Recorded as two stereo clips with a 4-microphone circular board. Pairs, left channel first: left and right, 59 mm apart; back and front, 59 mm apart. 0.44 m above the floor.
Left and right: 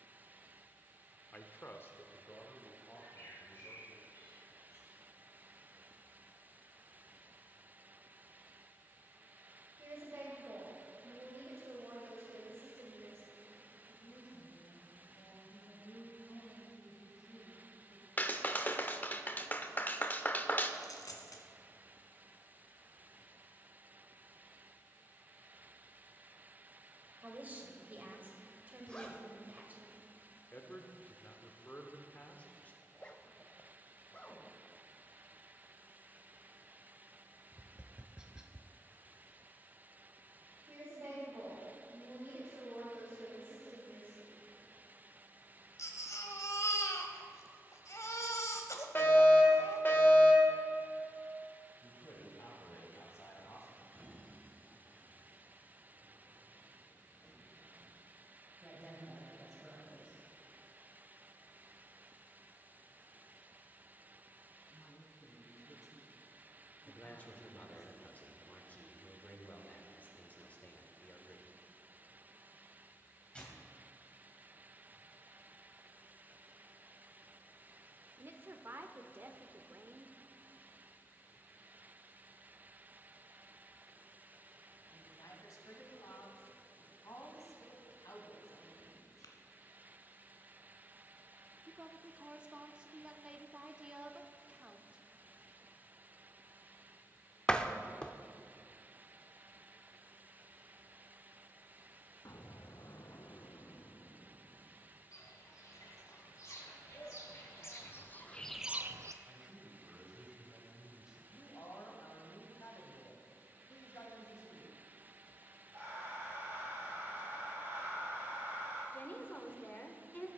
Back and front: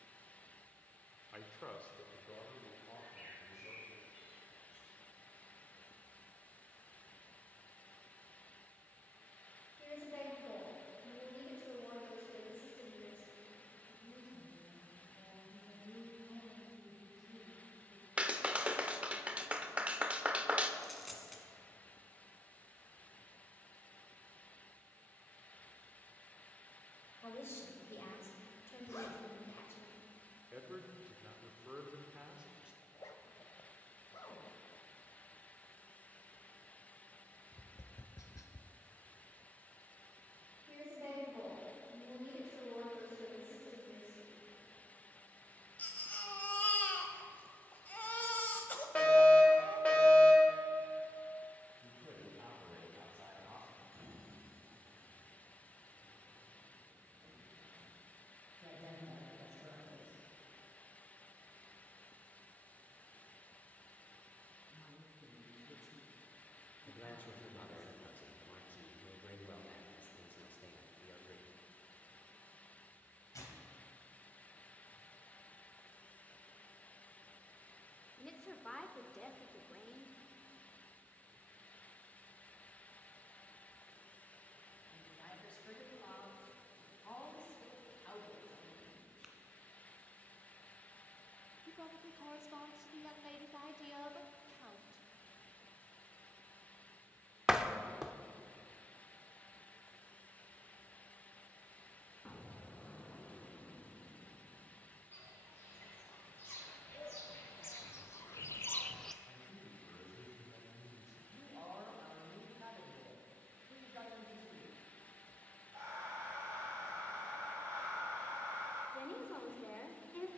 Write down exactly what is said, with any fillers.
I trust that the daughter will talk like me shortly. Here's a big goal. We will need to reward those who resisted leadership. Reasonable, but with a new moment to succeed, it feels hopeful. How is she? He asked, turning around and catching it. Edward did not refer to the past, just the present. Here's a big goal. We will need to reward those who resisted leadership. He couldn't operate outside a hospital. He identified the externals. My theory is that she. I glanced with her mother and cousin. Marquis will bring Wellman as things now stand. We are ready. And it survived the death of the brain? In Guyver's critical logs, it all spilled out at some range. He probably corresponds to the young lady's idea of a count. I treated her as if she had wings. You are our new cabin boy. Please guide him to sleep. Jenny is always there, and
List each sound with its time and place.
1.3 s a man speaking: 65° left, 0.8 m; by 3.9 s 145° left, 3 m
2.9 s a bird: 75° left, 4.5 m
9.8 s a woman speaking: 125° right, 2 m
13.9 s a woman speaking: 90° left, 3 m
18.2 s a clap: 55° left, 0.8 m
20.8 s a dropped coin: 90° left, 1.6 m
27.2 s a woman speaking: 145° right, 2 m
28.9 s a zipper: 160° left, 1.7 m
30.5 s a man speaking: 55° left, 1.2 m
32.8 s a zipper: 160° left, 0.8 m
37.5 s tapping: 165° right, 0.9 m
40.7 s a woman speaking: 45° right, 3 m
45.8 s a baby crying: 120° left, 1.3 m
49.0 s a fire alarm: 125° left, 2.5 m
51.8 s a man speaking: 55° left, 2.5 m
53.9 s a sliding door: 20° left, 1.9 m
58.6 s a woman speaking: straight ahead, 2.5 m
64.7 s a woman speaking: 90° left, 5 m
66.9 s a man speaking: 140° left, 1.7 m
73.3 s tearing paper: 160° left, 2.5 m
78.2 s a woman speaking: 100° right, 0.9 m
84.9 s a woman speaking: 110° left, 3 m
89.2 s tapping: 80° left, 1.5 m
91.7 s a woman speaking: 60° right, 0.8 m
97.5 s a door slam: 55° left, 0.8 m
102.2 s an explosion: 105° left, 0.8 m
105.1 s footsteps: 120° left, 4.5 m; by 109.2 s 100° right, 0.8 m
109.2 s a man speaking: 165° right, 3 m
111.3 s a man speaking: 55° left, 2 m
115.7 s breathing: 40° right, 4 m
118.9 s a woman speaking: 135° left, 1.3 m